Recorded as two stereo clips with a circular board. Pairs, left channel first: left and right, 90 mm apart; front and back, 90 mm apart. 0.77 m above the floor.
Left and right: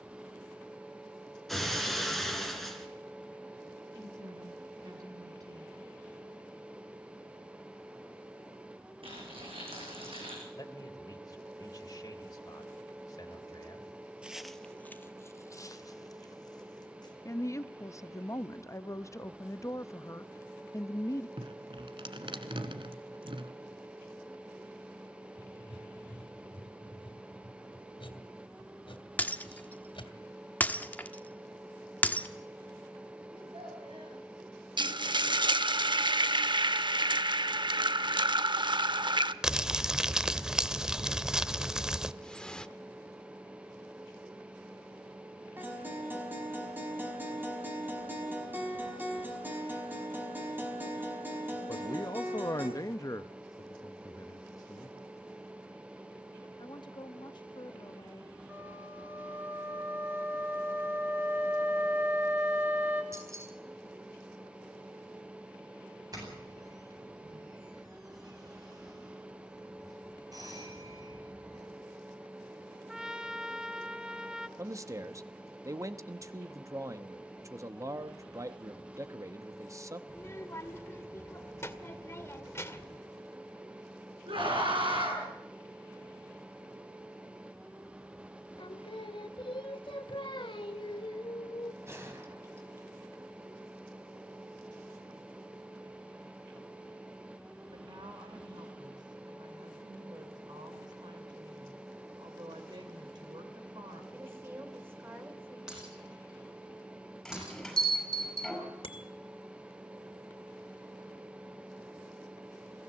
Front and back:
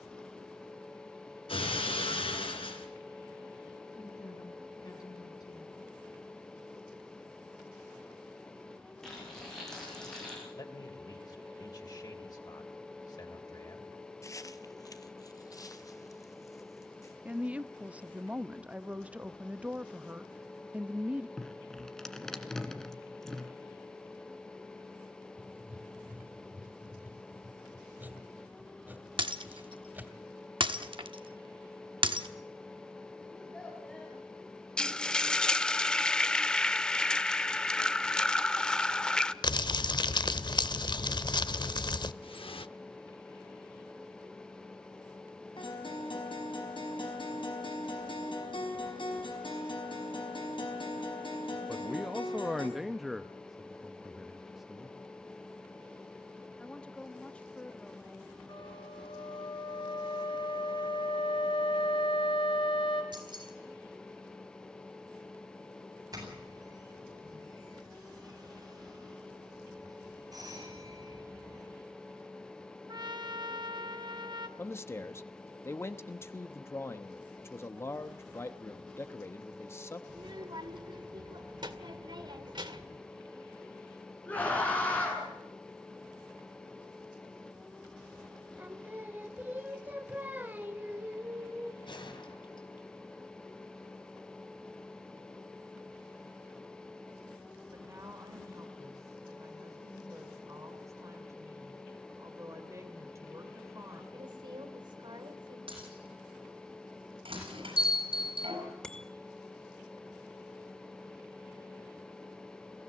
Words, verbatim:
Let me at least reach a shady spot, set up the head. In the impulse of the moment, I rose to open the door for her, and immediately in danger. I want to go much further away. From the stairs, they went into the drawing room, which was a large, bright room decorated with a subtle...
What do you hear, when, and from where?
1.5 s breaking glass: straight ahead, 3 m
3.9 s a woman speaking: 45° right, 6.5 m
9.0 s frying: 85° right, 9.5 m
10.6 s a man speaking: 40° left, 3 m
14.2 s footsteps: 20° right, 0.9 m; by 17.1 s 55° left, 2.5 m
17.2 s a woman speaking: 115° left, 0.5 m
21.4 s dripping: 85° right, 1.5 m
25.4 s writing: 110° left, 2.5 m
29.2 s breaking glass: 160° left, 1.1 m
33.3 s a child speaking: 80° right, 4.5 m
34.8 s frying: 80° right, 0.6 m
39.4 s crumpling: 10° right, 0.7 m
42.2 s dripping: 10° left, 0.8 m
45.6 s a guitar: 25° right, 4.5 m
51.7 s a man speaking: 90° left, 0.6 m
56.6 s a woman speaking: 75° left, 1.1 m
58.5 s a flute: 25° right, 2.5 m
63.1 s keys jangling: 145° right, 4.5 m
66.1 s a doorbell: 135° right, 8.5 m
72.9 s a trumpet: 170° right, 1.0 m
74.6 s a man speaking: 50° right, 1.1 m
80.1 s a child speaking: 150° left, 2 m
84.3 s a scream: 75° right, 7.5 m
88.6 s singing: 110° left, 1.0 m
91.8 s a gunshot: 30° right, 3.5 m
97.7 s a woman speaking: 125° right, 3 m
104.1 s a woman speaking: 155° right, 3.5 m
105.7 s breaking glass: 175° right, 7 m
107.2 s a bell: 175° left, 8 m
108.8 s a bicycle bell: 80° left, 2 m